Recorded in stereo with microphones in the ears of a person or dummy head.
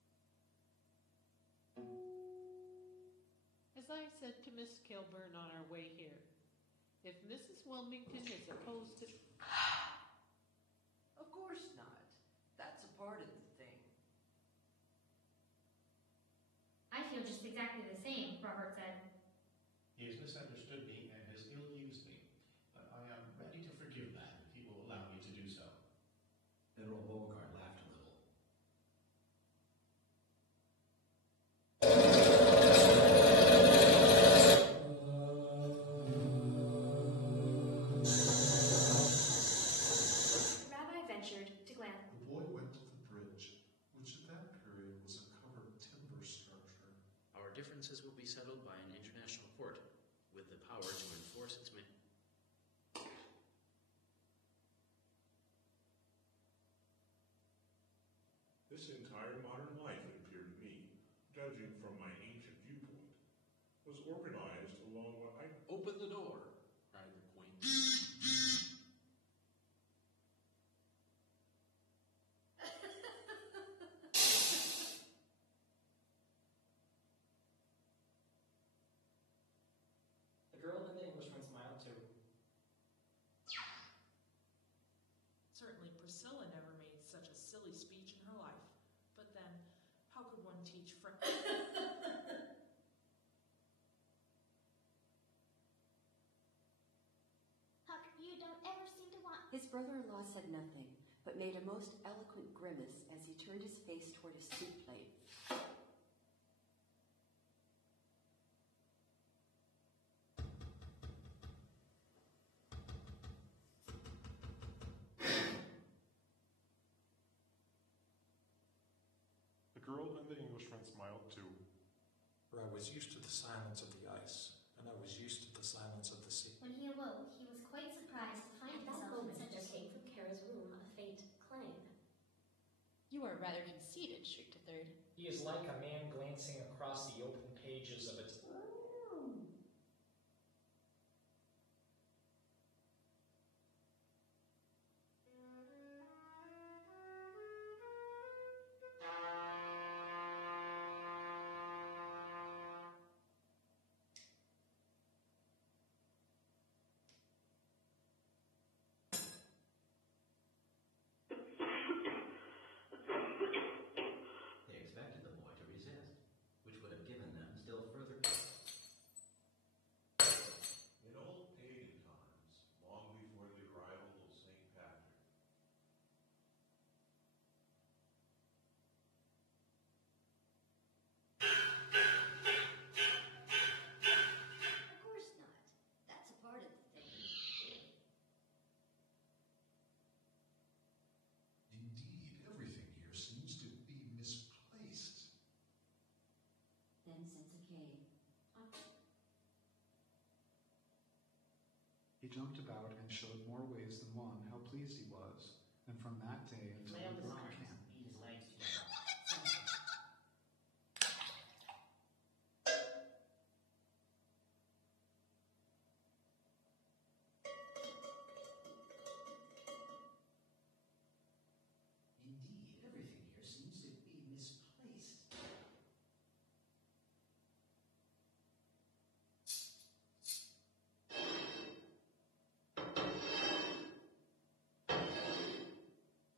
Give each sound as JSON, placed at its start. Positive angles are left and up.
{"t": 1.8, "sound": "a guitar", "side_deg": -30, "distance_m": 2.0}
{"t": 3.8, "sound": "a woman speaking", "side_deg": 15, "distance_m": 0.5}
{"t": 8.1, "sound": "a pop", "side_deg": 45, "distance_m": 1.8}
{"t": 11.2, "sound": "a woman speaking", "side_deg": -10, "distance_m": 1.0}
{"t": 16.9, "sound": "a woman speaking", "side_deg": -55, "distance_m": 1.8}
{"t": 20.0, "sound": "a man speaking", "side_deg": -30, "distance_m": 3.0}
{"t": 26.8, "sound": "a man speaking", "side_deg": -65, "distance_m": 2.0}
{"t": 31.8, "sound": "a drill", "side_deg": 60, "distance_m": 1.7}
{"t": 34.6, "sound": "singing", "side_deg": -55, "distance_m": 3.0}
{"t": 38.0, "sound": "boiling", "side_deg": -30, "distance_m": 3.0}
{"t": 40.6, "sound": "a woman speaking", "side_deg": 5, "distance_m": 1.5}
{"t": 42.1, "sound": "a man speaking", "side_deg": -80, "distance_m": 3.0}
{"t": 47.3, "sound": "a man speaking", "side_deg": 55, "distance_m": 0.7}
{"t": 50.8, "sound": "frying", "side_deg": 30, "distance_m": 1.0}
{"t": 53.0, "sound": "a dropped coin", "side_deg": -40, "distance_m": 1.3}
{"t": 58.7, "sound": "a man speaking", "side_deg": -40, "distance_m": 1.3}
{"t": 65.7, "sound": "a man speaking", "side_deg": 30, "distance_m": 1.1}
{"t": 67.6, "sound": "a phone buzzing", "side_deg": 15, "distance_m": 0.8}
{"t": 72.6, "sound": "a giggle", "side_deg": -65, "distance_m": 0.9}
{"t": 74.1, "sound": "frying", "side_deg": -40, "distance_m": 3.0}
{"t": 80.5, "sound": "a man speaking", "side_deg": -35, "distance_m": 2.5}
{"t": 83.5, "sound": "a bird", "side_deg": 10, "distance_m": 2.0}
{"t": 85.5, "sound": "a woman speaking", "side_deg": 70, "distance_m": 0.8}
{"t": 91.2, "sound": "a giggle", "side_deg": -55, "distance_m": 3.0}
{"t": 97.9, "sound": "a woman speaking", "side_deg": 25, "distance_m": 0.6}
{"t": 99.5, "sound": "a woman speaking", "side_deg": -20, "distance_m": 0.6}
{"t": 104.5, "sound": "chopping", "side_deg": 5, "distance_m": 1.2}
{"t": 110.4, "sound": "tapping", "side_deg": 70, "distance_m": 1.2}
{"t": 115.2, "sound": "breathing", "side_deg": -10, "distance_m": 1.7}
{"t": 119.8, "sound": "a man speaking", "side_deg": 0, "distance_m": 0.7}
{"t": 122.5, "sound": "a man speaking", "side_deg": 75, "distance_m": 0.8}
{"t": 126.6, "sound": "a woman speaking", "side_deg": 25, "distance_m": 1.6}
{"t": 128.7, "sound": "a woman speaking", "side_deg": -45, "distance_m": 1.2}
{"t": 133.1, "sound": "a woman speaking", "side_deg": 30, "distance_m": 0.6}
{"t": 135.2, "sound": "a man speaking", "side_deg": -10, "distance_m": 1.0}
{"t": 138.4, "sound": "a cat meowing", "side_deg": 35, "distance_m": 1.6}
{"t": 145.3, "sound": "a flute", "side_deg": 30, "distance_m": 0.7}
{"t": 149.0, "sound": "a trumpet", "side_deg": -80, "distance_m": 3.0}
{"t": 154.2, "sound": "a finger snap", "side_deg": -85, "distance_m": 2.0}
{"t": 159.1, "sound": "breaking glass", "side_deg": -5, "distance_m": 0.7}
{"t": 161.3, "sound": "a cough", "side_deg": 5, "distance_m": 1.3}
{"t": 164.7, "sound": "a man speaking", "side_deg": -25, "distance_m": 2.5}
{"t": 168.2, "sound": "breaking glass", "side_deg": 20, "distance_m": 0.6}
{"t": 171.0, "sound": "a man speaking", "side_deg": -40, "distance_m": 2.0}
{"t": 181.4, "sound": "hammering", "side_deg": -65, "distance_m": 3.0}
{"t": 184.9, "sound": "a woman speaking", "side_deg": -60, "distance_m": 1.6}
{"t": 187.0, "sound": "a squeak", "side_deg": -5, "distance_m": 0.8}
{"t": 191.7, "sound": "a man speaking", "side_deg": -75, "distance_m": 2.5}
{"t": 197.1, "sound": "a woman speaking", "side_deg": -55, "distance_m": 1.0}
{"t": 198.7, "sound": "a snare drum", "side_deg": -15, "distance_m": 2.5}
{"t": 202.2, "sound": "a man speaking", "side_deg": -5, "distance_m": 1.0}
{"t": 206.8, "sound": "a man speaking", "side_deg": 0, "distance_m": 1.7}
{"t": 208.6, "sound": "laughter", "side_deg": 60, "distance_m": 0.6}
{"t": 211.0, "sound": "a splash", "side_deg": -30, "distance_m": 0.5}
{"t": 212.7, "sound": "a cowbell", "side_deg": -45, "distance_m": 1.7}
{"t": 217.4, "sound": "dishes clattering", "side_deg": -50, "distance_m": 2.5}
{"t": 222.2, "sound": "a man speaking", "side_deg": -55, "distance_m": 1.9}
{"t": 225.3, "sound": "a gunshot", "side_deg": -30, "distance_m": 1.1}
{"t": 229.5, "sound": "a dropped coin", "side_deg": 20, "distance_m": 1.2}
{"t": 231.1, "sound": "dishes clattering", "side_deg": -50, "distance_m": 3.5}